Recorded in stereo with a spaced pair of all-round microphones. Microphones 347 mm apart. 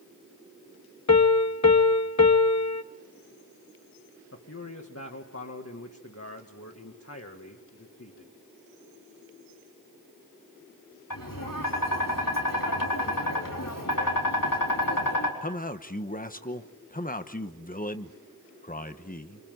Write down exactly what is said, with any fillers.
A furious battle followed in which the guards were entirely defeated. "Come out, you rascal! Come out, you villain!" cried he.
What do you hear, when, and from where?
1.1 s a piano: 50° left (ahead or behind), 1.2 m
4.3 s a man speaking: 45° left (ahead or behind), 1.9 m
11.1 s tapping: 65° left (ahead or behind), 4.5 m
15.4 s a man speaking: 25° left (ahead or behind), 1.0 m